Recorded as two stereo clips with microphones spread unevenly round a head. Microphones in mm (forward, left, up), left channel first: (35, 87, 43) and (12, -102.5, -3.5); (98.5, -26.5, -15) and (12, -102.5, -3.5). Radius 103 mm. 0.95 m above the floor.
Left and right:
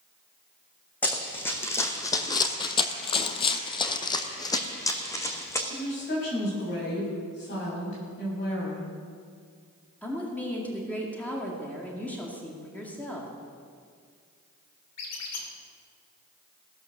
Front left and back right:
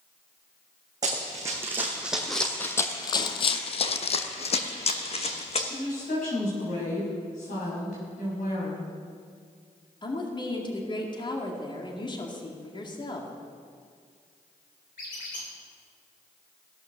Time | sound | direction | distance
1.0 | running footsteps | 160° left | 2.5 m
5.7 | a woman speaking | 50° left | 8 m
10.0 | a woman speaking | 5° right | 2.5 m
15.0 | a squeak | 90° left | 3 m